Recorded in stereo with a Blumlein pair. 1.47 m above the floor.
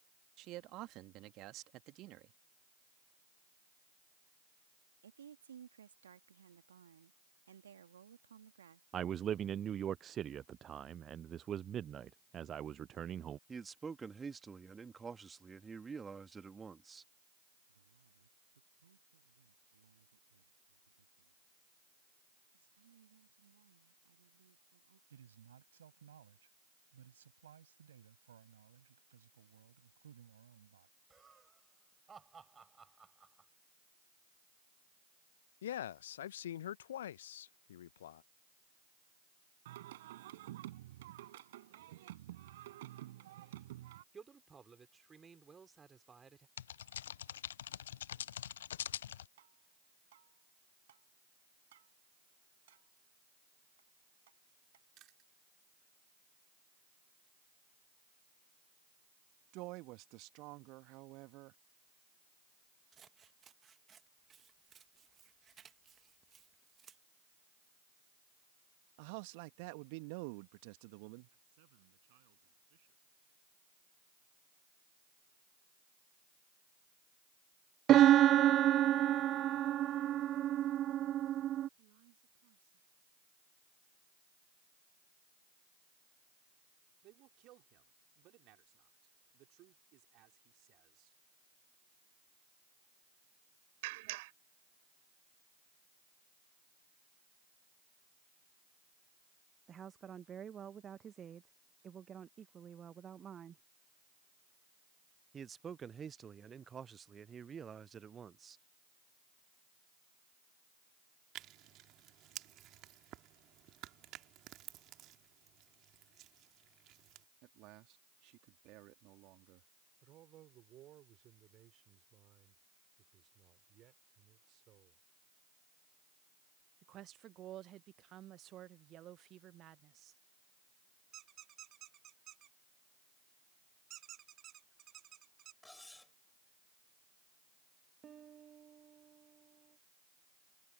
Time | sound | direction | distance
0.4 | a man speaking | 35° right | ?
5.0 | a woman speaking | 65° right | ?
8.9 | a man speaking | 25° right | ?
13.5 | a man speaking | 15° right | ?
17.7 | a man speaking | 70° right | ?
22.5 | a woman speaking | 65° right | ?
25.1 | a man speaking | 65° right | ?
31.1 | laughter | 15° right | ?
35.6 | a man speaking | 60° left | ?
39.6 | singing | 55° right | ?
44.1 | a man speaking | 15° right | ?
46.6 | typing on a keyboard | 60° left | ?
49.4 | tapping | 60° right | ?
55.0 | chewing | 30° right | ?
59.5 | a woman speaking | 40° right | ?
62.9 | scissors | 20° right | ?
69.0 | a man speaking | 45° right | ?
71.3 | a man speaking | 50° right | ?
77.9 | a piano | 30° right | ?
81.8 | a woman speaking | 45° right | ?
87.0 | a man speaking | 40° right | ?
93.8 | a clap | 50° right | ?
99.7 | a woman speaking | 20° right | ?
105.3 | a man speaking | 20° right | ?
111.3 | tearing paper | 35° right | ?
117.4 | a man speaking | 40° right | ?
120.0 | a man speaking | 35° right | ?
126.8 | a woman speaking | 30° right | ?
131.1 | a squeak | 30° right | ?
135.6 | cutlery clinking | 5° left | ?
138.0 | a piano | 25° right | ?